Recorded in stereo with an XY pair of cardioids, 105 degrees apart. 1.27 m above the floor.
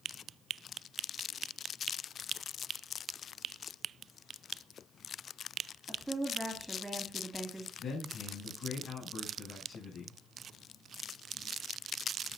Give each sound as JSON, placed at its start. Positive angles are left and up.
{"t": 5.9, "sound": "a woman speaking", "azimuth_deg": -10, "distance_m": 3.0}
{"t": 7.8, "sound": "a man speaking", "azimuth_deg": 70, "distance_m": 7.5}